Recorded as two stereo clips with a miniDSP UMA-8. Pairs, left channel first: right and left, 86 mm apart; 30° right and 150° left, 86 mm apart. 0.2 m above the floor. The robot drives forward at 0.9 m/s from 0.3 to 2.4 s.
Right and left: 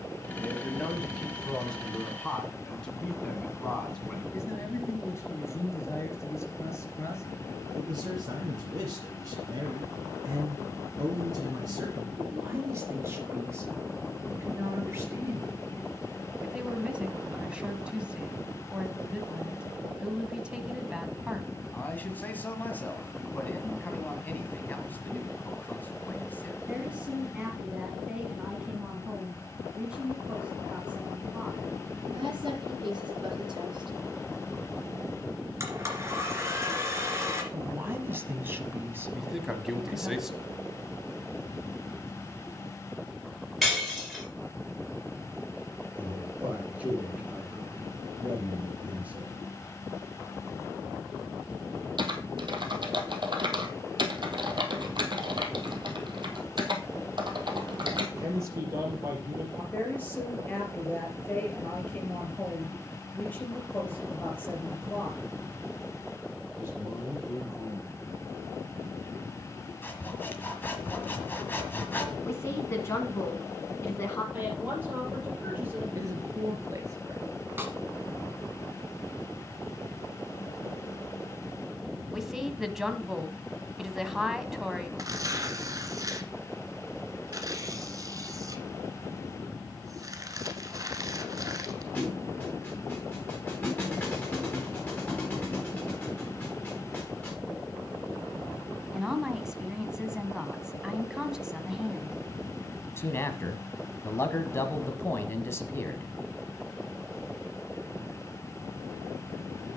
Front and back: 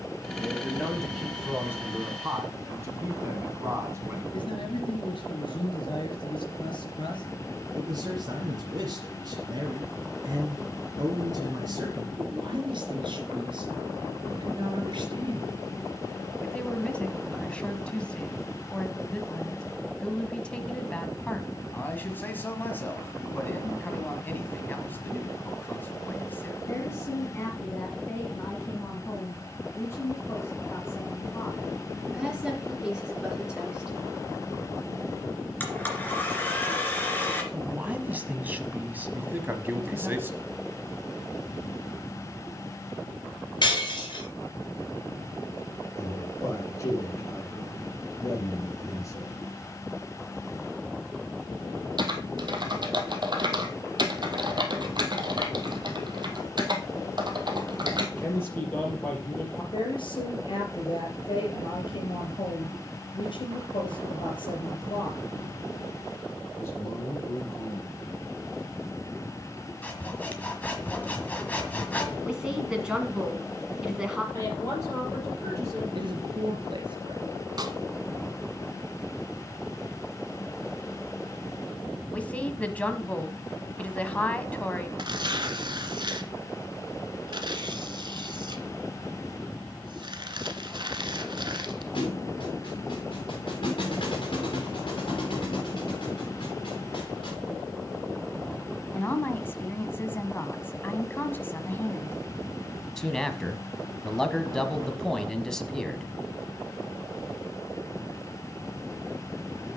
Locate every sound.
0.4 s a man speaking: 35° right, 1.5 m; by 4.2 s 170° right, 2 m
4.3 s a man speaking: 35° right, 3.5 m
7.8 s a man speaking: 125° left, 2.5 m
12.2 s a man speaking: 145° left, 3.5 m
16.4 s a woman speaking: 30° left, 1.2 m
21.7 s a man speaking: 55° right, 1.6 m
26.7 s a woman speaking: 20° left, 1.9 m
32.1 s a woman speaking: 65° left, 3.5 m
35.6 s a blender: 35° left, 2.5 m
37.5 s a man speaking: 105° left, 1.1 m
39.1 s a man speaking: 165° left, 1.1 m
43.6 s breaking glass: straight ahead, 5.5 m
46.0 s a man speaking: 20° left, 3 m
52.0 s typing on a keyboard: 120° left, 1.5 m
58.2 s a man speaking: 35° left, 5 m
59.7 s a woman speaking: 20° right, 4 m
66.6 s a man speaking: 30° left, 4.5 m
69.8 s sawing: 70° right, 1.6 m
72.2 s a woman speaking: 135° right, 1.7 m
74.3 s a woman speaking: 25° left, 5.5 m
76.0 s a woman speaking: 140° left, 3 m
77.6 s a snare drum: 150° left, 1.2 m
82.1 s a woman speaking: 15° left, 1.0 m
85.0 s tearing paper: 135° left, 1.0 m
91.9 s a thud: 15° right, 4 m
98.9 s a woman speaking: 15° left, 1.1 m
103.0 s a man speaking: 105° right, 1.1 m